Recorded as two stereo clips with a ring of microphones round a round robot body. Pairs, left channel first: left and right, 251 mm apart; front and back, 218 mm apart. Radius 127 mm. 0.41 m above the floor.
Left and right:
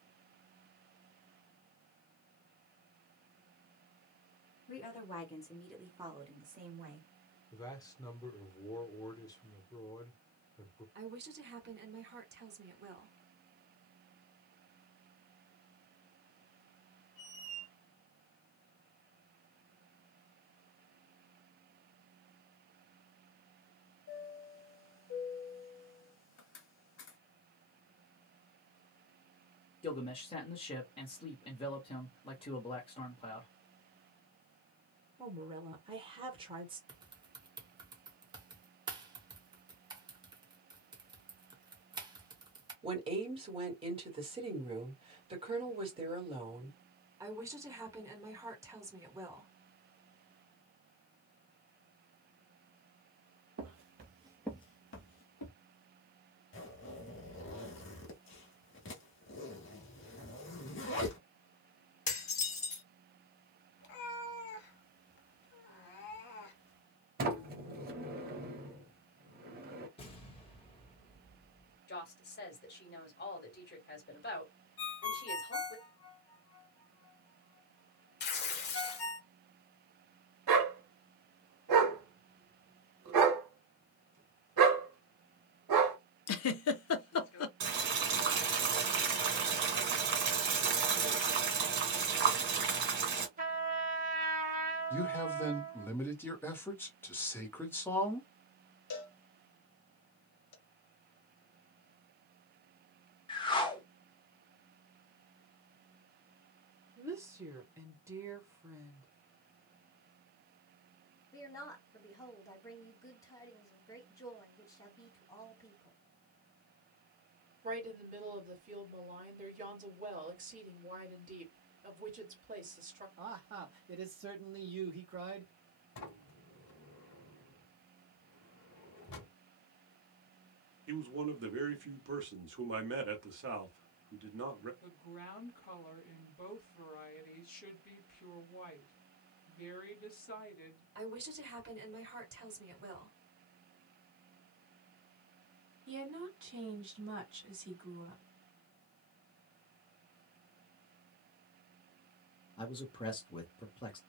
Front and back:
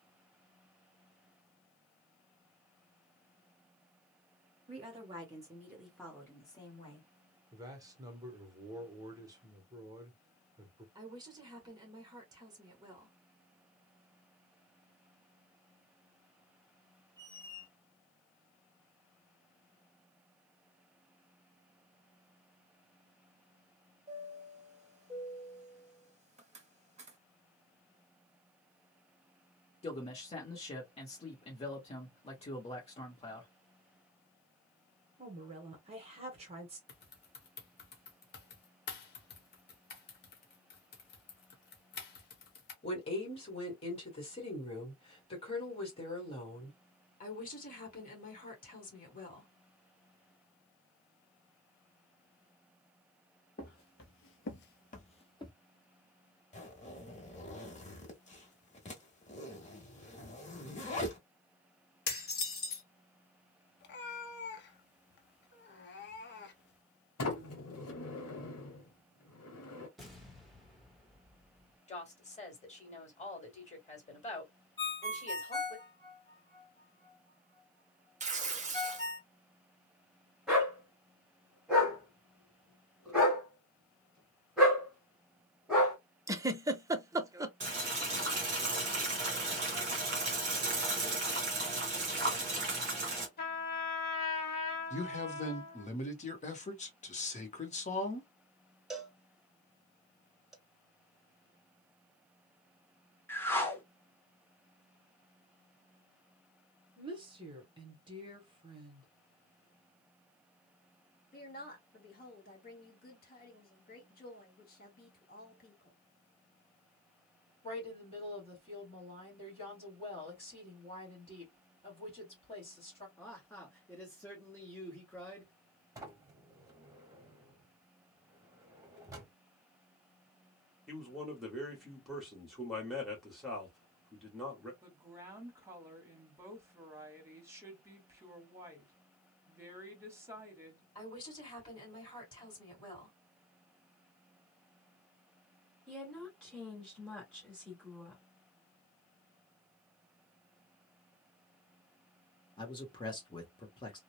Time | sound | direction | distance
4.7 | a woman speaking | 130° left | 1.2 m
7.5 | a man speaking | 140° left | 0.9 m
10.9 | a woman speaking | 115° right | 1.0 m
17.2 | a squeak | 75° right | 1.0 m
24.1 | a chime | 125° left | 0.9 m
29.8 | a man speaking | 35° left | 0.9 m
35.2 | a woman speaking | 145° right | 0.9 m
36.9 | typing on a keyboard | 20° right | 0.9 m
42.8 | a woman speaking | 40° right | 1.3 m
47.2 | a woman speaking | 20° right | 1.1 m
53.6 | footsteps | 60° right | 0.9 m
56.5 | a zipper | 55° left | 1.1 m
62.1 | dishes clattering | 35° left | 1.3 m
63.8 | a cat meowing | 40° left | 0.7 m
67.2 | a sliding door | 35° right | 0.7 m
70.0 | an explosion | 90° left | 1.2 m
71.9 | a woman speaking | 50° left | 1.5 m
74.8 | a ringtone | 70° left | 1.4 m
78.2 | tearing paper | 130° left | 0.7 m
80.5 | a dog barking | 90° right | 1.2 m
86.3 | a giggle | 105° left | 0.5 m
87.6 | boiling | 125° right | 1.6 m
93.4 | a trumpet | 40° right | 1.1 m
94.9 | a man speaking | 15° left | 0.9 m
98.9 | a cowbell | 90° left | 1.1 m
103.3 | a whoosh | 60° left | 0.9 m
107.0 | a woman speaking | 155° right | 1.0 m
111.3 | a woman speaking | 20° left | 1.5 m
117.6 | a woman speaking | 50° right | 1.6 m
123.2 | a man speaking | 75° right | 1.2 m
126.0 | a sliding door | 105° left | 1.1 m
130.9 | a man speaking | 90° right | 1.1 m
134.8 | a woman speaking | 110° left | 1.4 m
140.9 | a woman speaking | 65° right | 1.8 m
145.9 | a woman speaking | 85° right | 1.6 m
152.6 | a man speaking | 45° left | 0.8 m